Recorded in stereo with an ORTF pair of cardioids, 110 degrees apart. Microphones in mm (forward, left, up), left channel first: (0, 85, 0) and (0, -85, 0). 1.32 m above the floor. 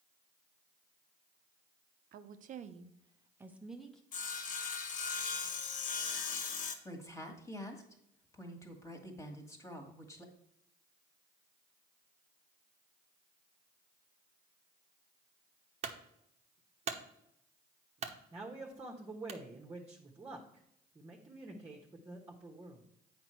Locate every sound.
2.1 s a woman speaking: 60° right, 0.8 m; by 4.0 s 5° left, 0.9 m
4.1 s sawing: 50° left, 1.0 m
6.8 s a woman speaking: 15° left, 1.7 m
15.8 s a clunk: 40° right, 1.0 m
18.3 s a man speaking: 20° right, 1.2 m